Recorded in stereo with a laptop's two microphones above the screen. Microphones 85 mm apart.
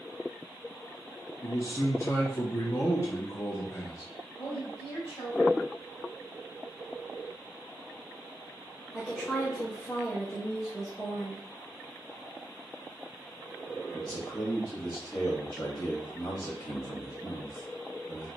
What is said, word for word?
It was soon time for Grimaud to recall the past. Oh, dear children. Like a triumphant fire, the news was born. It's according to this tale which I give, not as it came from his mouth, but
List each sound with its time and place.
1.4 s a man speaking: 40° left (ahead or behind), 0.6 m
4.4 s a woman speaking: 55° left (ahead or behind), 1.9 m
8.9 s a woman speaking: 20° left (ahead or behind), 0.9 m
13.9 s a man speaking: 45° left (ahead or behind), 2.5 m